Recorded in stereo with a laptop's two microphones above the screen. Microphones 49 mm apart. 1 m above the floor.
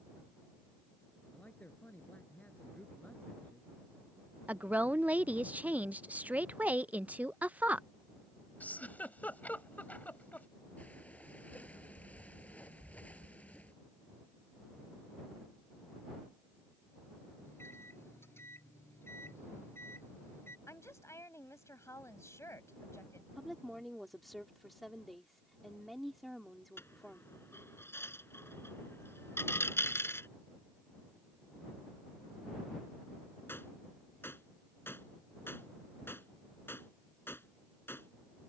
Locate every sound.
1.3 s a man speaking: 30° left (ahead or behind)
4.5 s a woman speaking: 35° right (ahead or behind)
8.6 s a giggle: 35° left (ahead or behind)
10.8 s breathing: 30° left (ahead or behind)
17.4 s a microwave: 60° left (ahead or behind)
20.7 s a woman speaking: 85° left
23.4 s a woman speaking: 5° left (ahead or behind)
26.8 s a dropped coin: 60° left (ahead or behind)
33.5 s a gunshot: 55° left (ahead or behind)